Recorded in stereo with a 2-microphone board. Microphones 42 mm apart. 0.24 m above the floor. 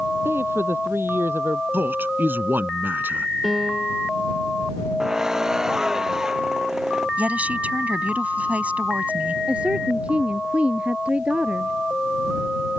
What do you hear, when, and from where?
0.2 s a man speaking: 60° right (ahead or behind)
1.7 s a man speaking: 50° right (ahead or behind)
3.4 s a piano: 5° right (ahead or behind)
5.0 s a drill: 10° right (ahead or behind)
7.2 s a woman speaking: 35° right (ahead or behind)
9.5 s a woman speaking: 25° right (ahead or behind)